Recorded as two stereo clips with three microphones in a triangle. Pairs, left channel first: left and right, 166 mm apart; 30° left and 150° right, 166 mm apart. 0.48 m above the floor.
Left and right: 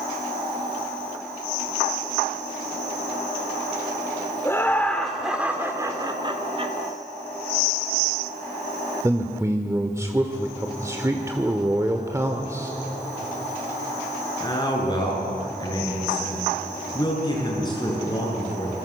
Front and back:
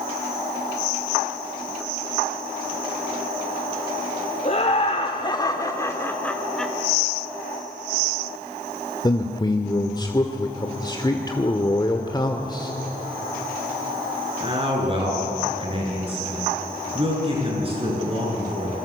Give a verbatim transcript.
Then the queen rode swiftly up the street to her royal palace. Ah, well, Canadian said, we'll give him the store belonging to her.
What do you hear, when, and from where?
4.5 s laughter: 25° left, 1.7 m; by 6.7 s 60° right, 1.9 m
9.0 s a man speaking: 25° right, 1.4 m
14.4 s a man speaking: 155° left, 8 m